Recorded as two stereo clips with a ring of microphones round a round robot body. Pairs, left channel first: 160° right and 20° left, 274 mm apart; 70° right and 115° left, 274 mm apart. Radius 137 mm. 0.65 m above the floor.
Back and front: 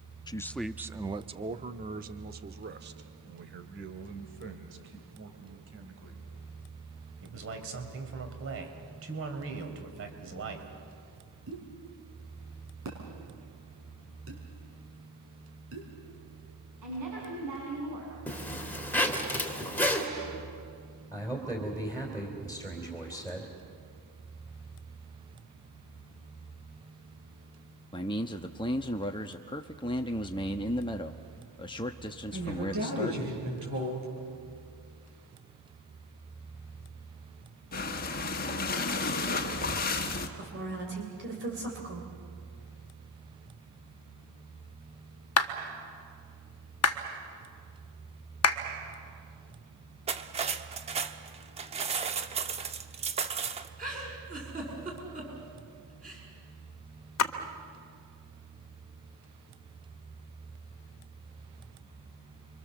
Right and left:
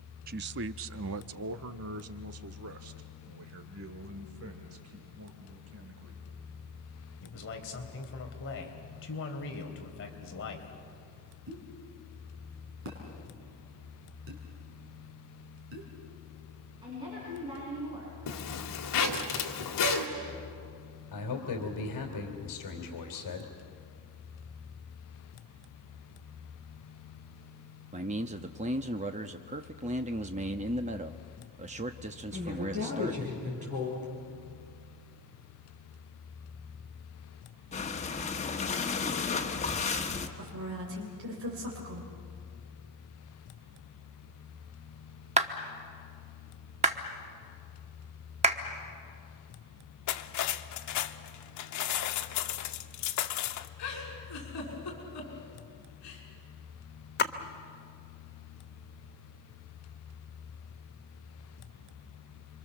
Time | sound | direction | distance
0.3 | a man speaking | 140° left | 0.6 m
7.2 | a man speaking | 20° right | 3 m
11.5 | a pop | 65° left | 5.5 m
16.8 | a woman speaking | 35° left | 6 m
18.3 | a zipper | 75° right | 2.0 m
21.1 | a man speaking | 60° right | 3 m
27.9 | a man speaking | 150° left | 0.7 m
32.3 | a woman speaking | 50° left | 9.5 m
37.7 | breathing | 120° right | 1.4 m
40.4 | a woman speaking | 70° left | 3 m
45.4 | a clap | 175° left | 1.1 m
50.1 | cutlery clinking | 45° right | 0.9 m
53.8 | a giggle | 40° right | 5.5 m
57.2 | a splash | 125° right | 1.1 m